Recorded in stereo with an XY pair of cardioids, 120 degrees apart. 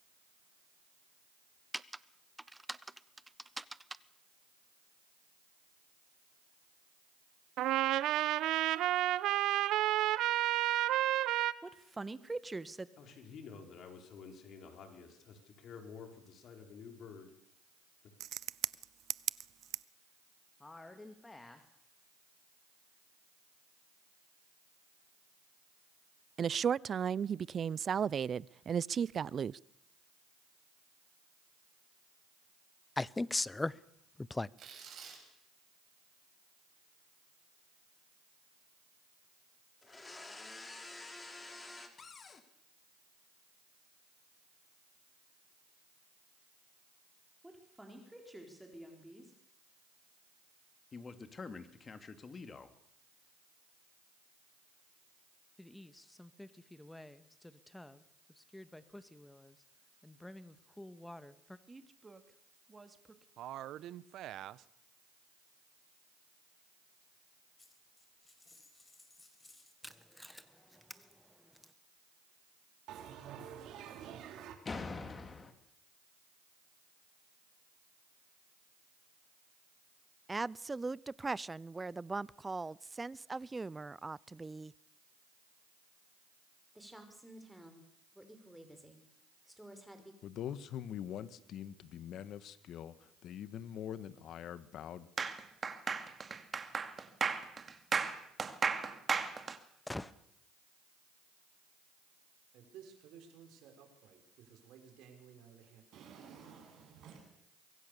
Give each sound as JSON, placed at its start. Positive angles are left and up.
{"t": 1.7, "sound": "typing on a keyboard", "azimuth_deg": -5, "distance_m": 0.8}
{"t": 7.6, "sound": "a trumpet", "azimuth_deg": -70, "distance_m": 0.9}
{"t": 11.6, "sound": "a woman speaking", "azimuth_deg": -10, "distance_m": 1.3}
{"t": 13.0, "sound": "a man speaking", "azimuth_deg": 60, "distance_m": 5.0}
{"t": 18.2, "sound": "a crack", "azimuth_deg": -55, "distance_m": 0.6}
{"t": 20.6, "sound": "a woman speaking", "azimuth_deg": 15, "distance_m": 2.5}
{"t": 26.4, "sound": "a woman speaking", "azimuth_deg": -35, "distance_m": 0.5}
{"t": 33.0, "sound": "a man speaking", "azimuth_deg": 15, "distance_m": 0.7}
{"t": 34.6, "sound": "tearing paper", "azimuth_deg": -50, "distance_m": 8.5}
{"t": 39.8, "sound": "a blender", "azimuth_deg": 20, "distance_m": 4.0}
{"t": 42.0, "sound": "a cupboard door", "azimuth_deg": 40, "distance_m": 2.5}
{"t": 47.4, "sound": "a woman speaking", "azimuth_deg": 0, "distance_m": 4.5}
{"t": 50.9, "sound": "a man speaking", "azimuth_deg": 30, "distance_m": 2.5}
{"t": 55.6, "sound": "a woman speaking", "azimuth_deg": 10, "distance_m": 1.6}
{"t": 61.7, "sound": "a woman speaking", "azimuth_deg": -15, "distance_m": 2.5}
{"t": 63.4, "sound": "a woman speaking", "azimuth_deg": -60, "distance_m": 1.1}
{"t": 67.6, "sound": "a dropped coin", "azimuth_deg": 20, "distance_m": 4.5}
{"t": 69.8, "sound": "tape being pulled", "azimuth_deg": 5, "distance_m": 1.5}
{"t": 72.9, "sound": "a bell", "azimuth_deg": -65, "distance_m": 4.0}
{"t": 74.7, "sound": "a door slam", "azimuth_deg": 30, "distance_m": 2.5}
{"t": 80.3, "sound": "a woman speaking", "azimuth_deg": -15, "distance_m": 0.5}
{"t": 86.8, "sound": "a woman speaking", "azimuth_deg": 0, "distance_m": 5.0}
{"t": 90.2, "sound": "a man speaking", "azimuth_deg": 65, "distance_m": 1.6}
{"t": 95.2, "sound": "a clap", "azimuth_deg": -25, "distance_m": 2.0}
{"t": 99.9, "sound": "a gunshot", "azimuth_deg": 10, "distance_m": 1.0}
{"t": 102.5, "sound": "a man speaking", "azimuth_deg": -70, "distance_m": 6.0}
{"t": 105.9, "sound": "a drawer", "azimuth_deg": -60, "distance_m": 7.5}